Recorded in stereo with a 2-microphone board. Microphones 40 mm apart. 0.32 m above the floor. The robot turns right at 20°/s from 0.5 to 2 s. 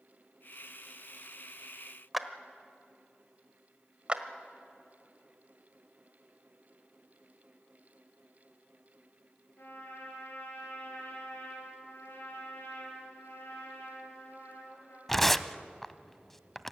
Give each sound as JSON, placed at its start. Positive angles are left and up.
{"t": 2.1, "sound": "a clap", "side_deg": -5, "distance_m": 1.2}
{"t": 4.1, "sound": "a clap", "side_deg": -25, "distance_m": 1.5}
{"t": 9.6, "sound": "a trumpet", "side_deg": 75, "distance_m": 8.0}
{"t": 15.1, "sound": "tearing paper", "side_deg": 5, "distance_m": 0.7}